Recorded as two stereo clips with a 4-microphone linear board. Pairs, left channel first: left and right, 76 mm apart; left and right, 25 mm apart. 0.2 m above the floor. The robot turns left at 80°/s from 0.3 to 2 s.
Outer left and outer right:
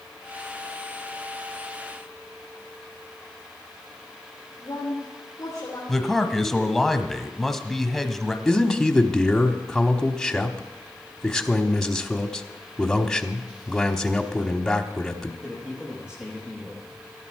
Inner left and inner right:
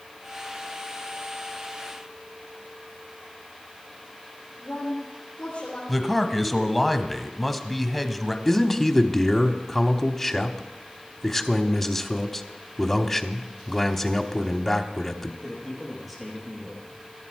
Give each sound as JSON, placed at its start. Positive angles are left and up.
{"t": 4.6, "sound": "a woman speaking", "side_deg": 40, "distance_m": 3.0}
{"t": 5.9, "sound": "a man speaking", "side_deg": 0, "distance_m": 1.0}
{"t": 8.4, "sound": "a man speaking", "side_deg": 5, "distance_m": 1.0}
{"t": 15.4, "sound": "a man speaking", "side_deg": -10, "distance_m": 5.5}